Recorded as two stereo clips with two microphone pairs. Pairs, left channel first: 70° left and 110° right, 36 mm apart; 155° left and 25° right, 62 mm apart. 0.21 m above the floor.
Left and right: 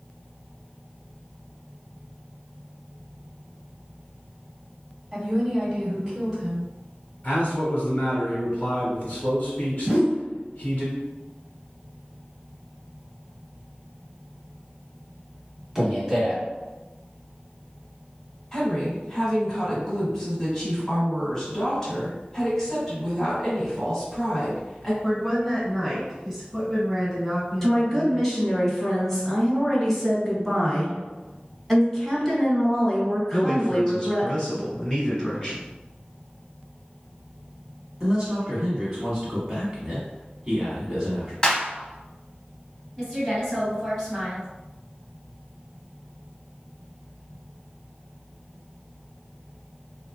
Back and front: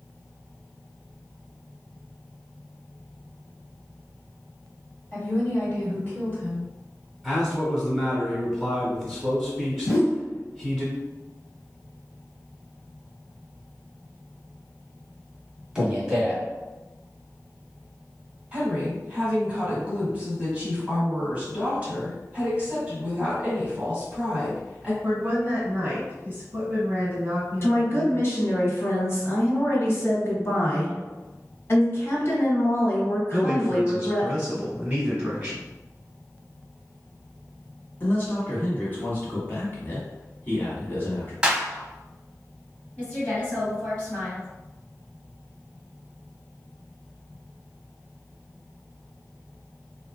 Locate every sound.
5.1 s a woman speaking: 170° right, 1.9 m
7.2 s a man speaking: 80° left, 1.3 m
9.8 s a whoosh: 110° right, 1.4 m
15.8 s a man speaking: 85° right, 1.0 m
18.5 s a woman speaking: 5° left, 1.5 m
25.0 s a woman speaking: 30° right, 1.6 m
27.6 s a woman speaking: 155° left, 1.2 m
33.3 s a man speaking: 20° left, 1.0 m
38.0 s a man speaking: 165° right, 1.5 m
41.4 s a clap: 30° left, 0.8 m
43.0 s a woman speaking: 135° left, 1.6 m